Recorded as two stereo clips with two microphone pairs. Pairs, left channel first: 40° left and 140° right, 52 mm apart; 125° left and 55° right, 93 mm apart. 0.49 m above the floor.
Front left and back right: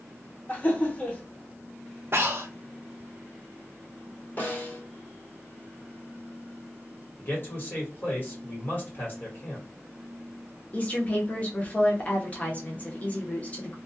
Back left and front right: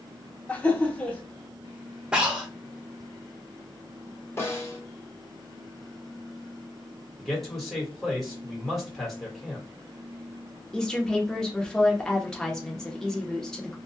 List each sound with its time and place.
0.5 s laughter: 65° left, 0.9 m
2.1 s breathing: 130° right, 0.7 m
4.4 s a snare drum: 75° left, 1.5 m
7.2 s a man speaking: 40° left, 1.7 m
10.7 s a woman speaking: 50° left, 0.8 m